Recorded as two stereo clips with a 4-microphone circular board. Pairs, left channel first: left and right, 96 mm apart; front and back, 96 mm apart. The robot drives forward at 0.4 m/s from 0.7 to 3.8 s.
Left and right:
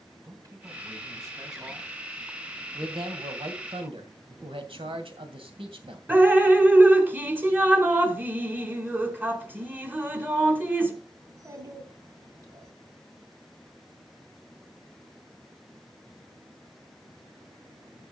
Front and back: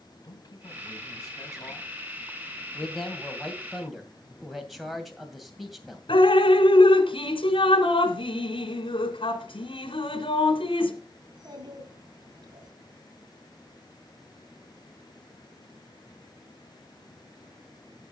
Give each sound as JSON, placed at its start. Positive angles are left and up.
{"t": 0.2, "sound": "a man speaking", "azimuth_deg": -40, "distance_m": 3.5}
{"t": 2.7, "sound": "a man speaking", "azimuth_deg": -80, "distance_m": 2.5}
{"t": 6.1, "sound": "dripping", "azimuth_deg": -20, "distance_m": 1.6}
{"t": 11.2, "sound": "a child speaking", "azimuth_deg": -140, "distance_m": 3.0}